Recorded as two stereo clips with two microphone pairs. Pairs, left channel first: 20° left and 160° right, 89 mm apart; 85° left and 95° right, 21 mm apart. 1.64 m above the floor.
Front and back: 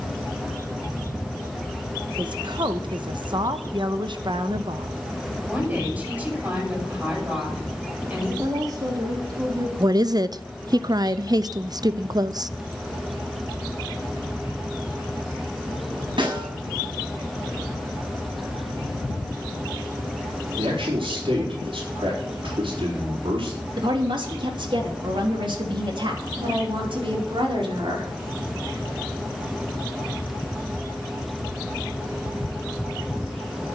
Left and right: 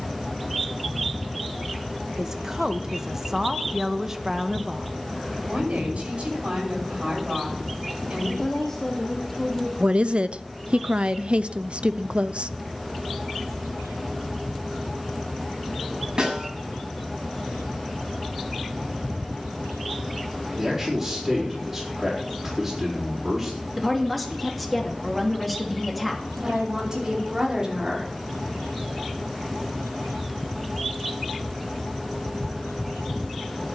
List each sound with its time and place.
2.2 s a woman speaking: 160° right, 1.1 m
5.5 s a woman speaking: 90° right, 8.5 m
8.4 s a woman speaking: 160° left, 3 m
9.8 s a woman speaking: 115° right, 0.6 m
16.2 s a snare drum: 135° right, 6.5 m
20.6 s a man speaking: 160° right, 5 m
23.8 s a woman speaking: straight behind, 3 m
26.4 s a woman speaking: 145° right, 5 m